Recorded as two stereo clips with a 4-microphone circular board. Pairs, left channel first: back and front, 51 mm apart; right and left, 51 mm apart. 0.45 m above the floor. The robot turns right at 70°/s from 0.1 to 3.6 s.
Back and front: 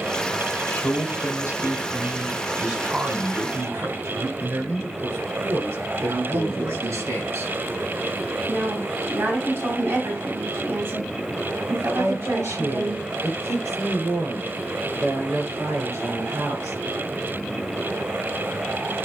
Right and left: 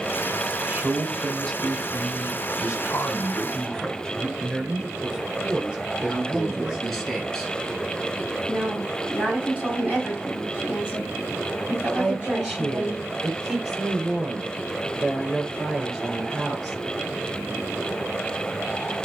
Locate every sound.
0.7 s a man speaking: 145° left, 2.5 m; by 2.4 s 95° right, 2.5 m
2.6 s a man speaking: 80° right, 3.5 m; by 4.3 s 5° right, 3.5 m
4.4 s a man speaking: 15° left, 5.5 m
6.1 s a man speaking: straight ahead, 5.5 m
8.5 s a woman speaking: 25° left, 3 m
12.0 s a woman speaking: 10° left, 6.5 m